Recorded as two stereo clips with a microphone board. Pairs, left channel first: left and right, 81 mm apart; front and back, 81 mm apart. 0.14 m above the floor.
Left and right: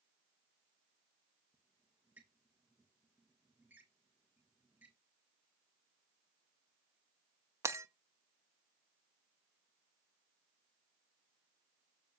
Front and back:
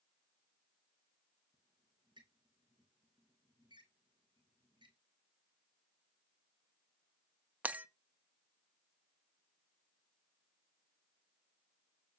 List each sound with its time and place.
1.5 s a squeak: 160° right, 2.5 m
7.6 s breaking glass: 120° right, 0.5 m